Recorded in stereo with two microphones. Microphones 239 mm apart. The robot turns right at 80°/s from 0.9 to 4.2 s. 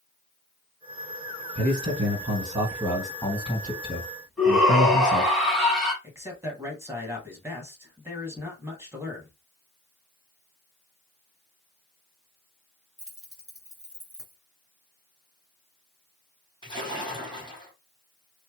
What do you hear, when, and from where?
1.6 s a man speaking: 120° right, 2 m; by 5.3 s 90° left, 2 m
4.4 s a shout: centre (ahead or behind), 2 m
6.0 s a man speaking: 10° right (ahead or behind), 1.1 m
13.0 s keys jangling: centre (ahead or behind), 1.8 m
16.6 s a splash: 20° right (ahead or behind), 1.7 m